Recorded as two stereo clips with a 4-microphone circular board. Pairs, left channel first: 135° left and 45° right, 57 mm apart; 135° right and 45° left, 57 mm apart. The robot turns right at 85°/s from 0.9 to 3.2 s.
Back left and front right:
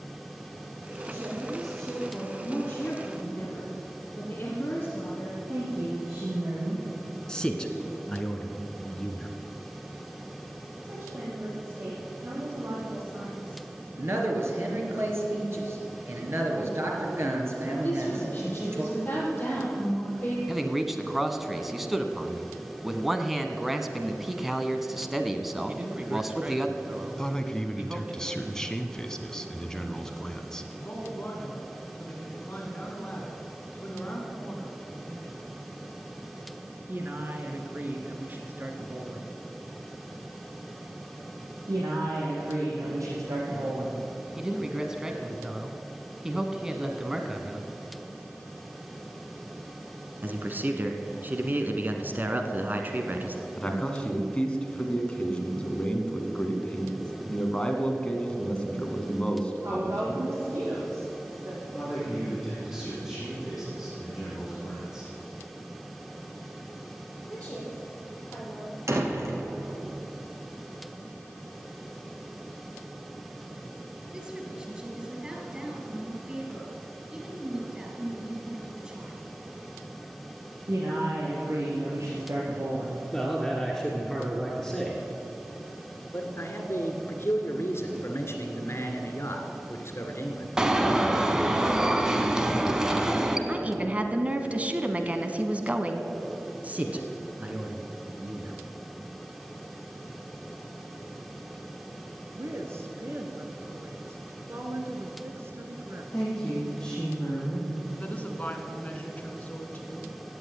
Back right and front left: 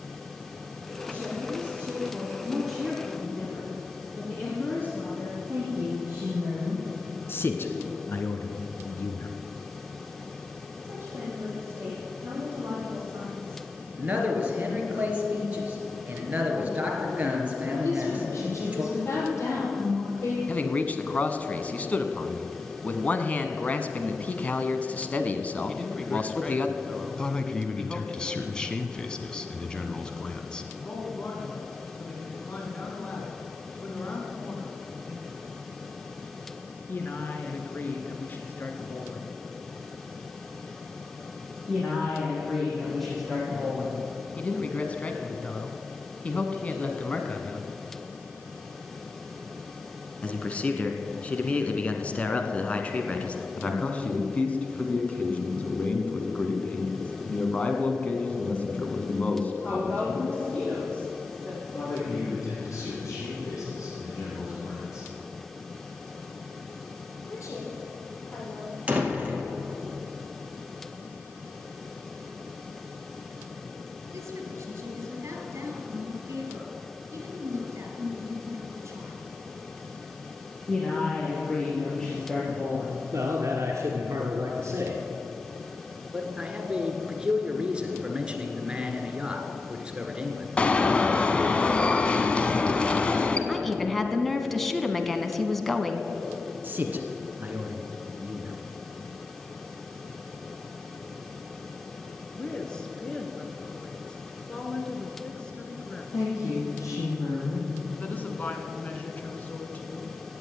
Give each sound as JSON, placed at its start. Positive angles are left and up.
{"t": 1.1, "sound": "a woman speaking", "azimuth_deg": -5, "distance_m": 2.0}
{"t": 5.5, "sound": "a woman speaking", "azimuth_deg": -10, "distance_m": 5.5}
{"t": 7.3, "sound": "a man speaking", "azimuth_deg": -155, "distance_m": 1.6}
{"t": 10.8, "sound": "a woman speaking", "azimuth_deg": -5, "distance_m": 7.0}
{"t": 14.0, "sound": "a man speaking", "azimuth_deg": -15, "distance_m": 3.5}
{"t": 17.8, "sound": "a woman speaking", "azimuth_deg": -170, "distance_m": 6.0}
{"t": 20.5, "sound": "a man speaking", "azimuth_deg": -125, "distance_m": 1.1}
{"t": 25.7, "sound": "a man speaking", "azimuth_deg": -75, "distance_m": 1.3}
{"t": 27.2, "sound": "a man speaking", "azimuth_deg": -170, "distance_m": 1.1}
{"t": 30.7, "sound": "a man speaking", "azimuth_deg": 180, "distance_m": 1.7}
{"t": 36.9, "sound": "a man speaking", "azimuth_deg": -90, "distance_m": 1.9}
{"t": 41.7, "sound": "a man speaking", "azimuth_deg": -45, "distance_m": 6.0}
{"t": 44.4, "sound": "a man speaking", "azimuth_deg": -110, "distance_m": 1.1}
{"t": 50.2, "sound": "a man speaking", "azimuth_deg": -80, "distance_m": 1.5}
{"t": 53.6, "sound": "a man speaking", "azimuth_deg": -170, "distance_m": 1.9}
{"t": 59.6, "sound": "a woman speaking", "azimuth_deg": -70, "distance_m": 6.0}
{"t": 61.7, "sound": "a man speaking", "azimuth_deg": -135, "distance_m": 6.5}
{"t": 67.3, "sound": "a woman speaking", "azimuth_deg": -160, "distance_m": 5.5}
{"t": 68.9, "sound": "a door slam", "azimuth_deg": -15, "distance_m": 2.5}
{"t": 74.1, "sound": "a woman speaking", "azimuth_deg": 30, "distance_m": 3.5}
{"t": 80.7, "sound": "a man speaking", "azimuth_deg": -60, "distance_m": 3.0}
{"t": 83.1, "sound": "a man speaking", "azimuth_deg": 50, "distance_m": 2.0}
{"t": 86.1, "sound": "a man speaking", "azimuth_deg": 115, "distance_m": 2.0}
{"t": 90.6, "sound": "an alarm", "azimuth_deg": -105, "distance_m": 1.1}
{"t": 93.5, "sound": "a woman speaking", "azimuth_deg": -55, "distance_m": 1.1}
{"t": 96.6, "sound": "a man speaking", "azimuth_deg": 5, "distance_m": 1.7}
{"t": 102.3, "sound": "a woman speaking", "azimuth_deg": -65, "distance_m": 1.8}
{"t": 106.1, "sound": "a woman speaking", "azimuth_deg": -150, "distance_m": 6.0}
{"t": 108.0, "sound": "a woman speaking", "azimuth_deg": -175, "distance_m": 1.8}